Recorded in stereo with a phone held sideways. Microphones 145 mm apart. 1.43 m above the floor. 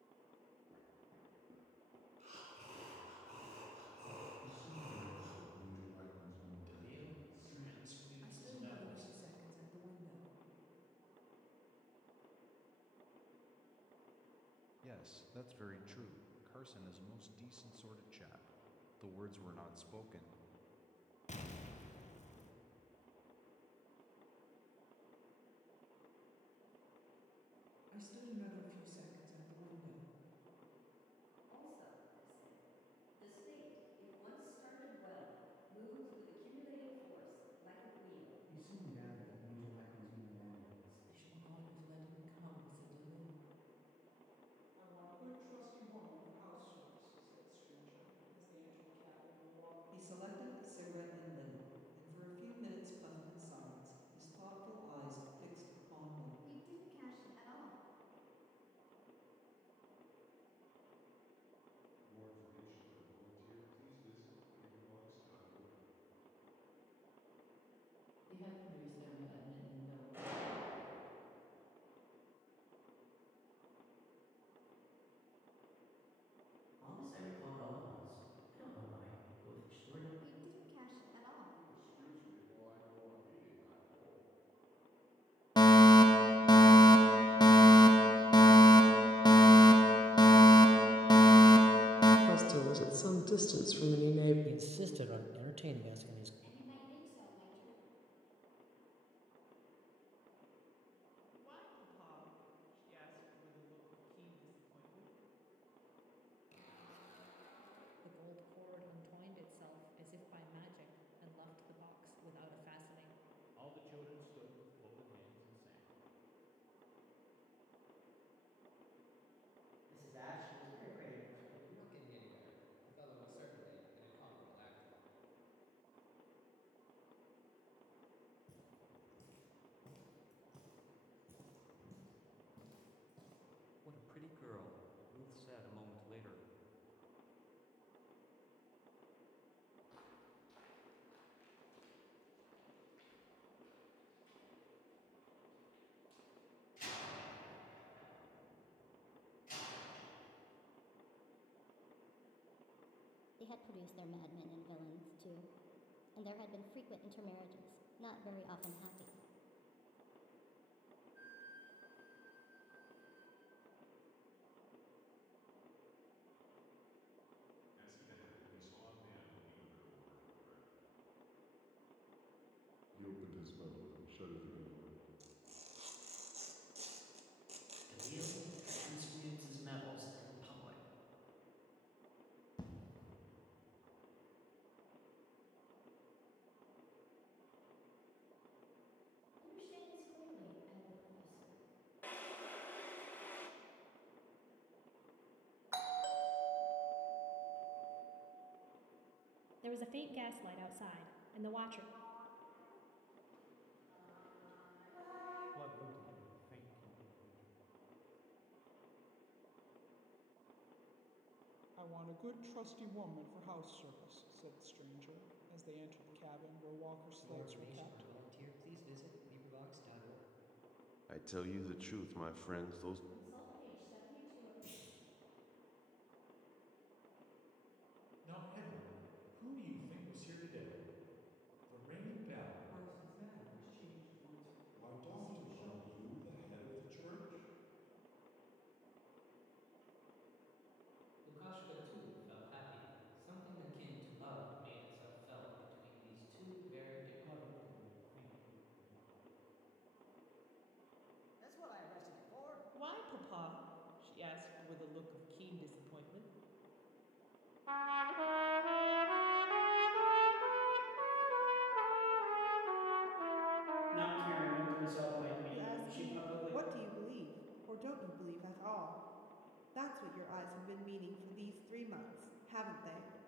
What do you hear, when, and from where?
0.7 s footsteps: 25° right (ahead or behind), 2.5 m; by 2.9 s 35° right (ahead or behind), 1.6 m
2.2 s breathing: 55° right (ahead or behind), 2.5 m
4.4 s a man speaking: 20° left (ahead or behind), 3.5 m
6.7 s a man speaking: 55° right (ahead or behind), 2.5 m
8.2 s a woman speaking: 15° right (ahead or behind), 1.5 m
14.8 s a man speaking: 5° right (ahead or behind), 0.6 m
21.3 s an explosion: 55° left (ahead or behind), 0.6 m
27.9 s a woman speaking: 75° right (ahead or behind), 1.4 m
31.5 s a woman speaking: 80° left, 4 m
38.5 s a man speaking: 80° left, 2.5 m
41.1 s a woman speaking: 75° right (ahead or behind), 2 m
44.8 s a woman speaking: 60° right (ahead or behind), 3.5 m
49.9 s a woman speaking: 50° right (ahead or behind), 2 m
56.4 s a woman speaking: 5° right (ahead or behind), 3 m
62.0 s a man speaking: 20° left (ahead or behind), 3 m
68.3 s a woman speaking: 50° left (ahead or behind), 4 m
70.1 s a gunshot: 15° right (ahead or behind), 2.5 m
76.8 s a man speaking: 5° left (ahead or behind), 3 m
80.2 s a woman speaking: 30° right (ahead or behind), 1.0 m
81.5 s a man speaking: 10° right (ahead or behind), 1.9 m
85.6 s a fire alarm: 30° left (ahead or behind), 0.7 m
92.3 s a woman speaking: 30° left (ahead or behind), 0.8 m
94.5 s a man speaking: 45° right (ahead or behind), 0.5 m
96.4 s a woman speaking: 55° left (ahead or behind), 2.5 m
101.4 s a woman speaking: 5° left (ahead or behind), 1.5 m
106.5 s a zipper: 55° left (ahead or behind), 1.1 m
108.0 s a woman speaking: 85° right, 0.8 m
113.6 s a man speaking: 15° right (ahead or behind), 1.0 m
119.9 s a man speaking: 20° right (ahead or behind), 3.5 m
121.6 s a man speaking: 75° left (ahead or behind), 2 m
128.5 s footsteps: 30° left (ahead or behind), 1.6 m; by 133.4 s 35° right (ahead or behind), 2.5 m
133.8 s a man speaking: 5° left (ahead or behind), 1.1 m
139.8 s footsteps: 5° right (ahead or behind), 2 m; by 146.5 s 40° left (ahead or behind), 5 m
146.8 s a door slam: 75° left (ahead or behind), 4.5 m
153.4 s a woman speaking: 35° left (ahead or behind), 0.5 m
158.6 s a dropped coin: 30° left (ahead or behind), 1.0 m
161.2 s a flute: 15° right (ahead or behind), 1.1 m
167.8 s a man speaking: 25° left (ahead or behind), 2.5 m
172.9 s a man speaking: 40° right (ahead or behind), 1.3 m
175.2 s tearing paper: 50° right (ahead or behind), 0.7 m
177.9 s a man speaking: 10° right (ahead or behind), 2.5 m
182.6 s an explosion: 30° left (ahead or behind), 0.9 m
189.4 s a woman speaking: 10° left (ahead or behind), 3.5 m
192.0 s a drawer: 10° left (ahead or behind), 0.6 m
195.7 s a doorbell: 15° right (ahead or behind), 0.9 m
199.6 s a woman speaking: 60° right (ahead or behind), 0.5 m
201.9 s a sliding door: 5° left (ahead or behind), 1.0 m
203.9 s singing: 20° right (ahead or behind), 4 m
205.6 s a man speaking: 10° left (ahead or behind), 1.0 m
211.8 s a woman speaking: 50° right (ahead or behind), 0.6 m
217.2 s a man speaking: 55° right (ahead or behind), 0.9 m
221.1 s a man speaking: 5° left (ahead or behind), 0.5 m
223.1 s a woman speaking: 50° left (ahead or behind), 1.6 m
224.6 s a clunk: 85° right, 3.5 m
228.2 s a man speaking: 60° right (ahead or behind), 2.0 m
232.7 s a woman speaking: 5° left (ahead or behind), 3 m
234.8 s a man speaking: 55° left (ahead or behind), 2 m
241.2 s a man speaking: 60° right (ahead or behind), 3.5 m
247.2 s a man speaking: 55° right (ahead or behind), 1.2 m
251.4 s a man speaking: 20° left (ahead or behind), 1.2 m
252.7 s a woman speaking: 40° right (ahead or behind), 0.9 m
257.7 s a trumpet: 40° right (ahead or behind), 0.6 m
263.9 s a man speaking: 80° right, 3 m
265.5 s a woman speaking: 50° right (ahead or behind), 0.8 m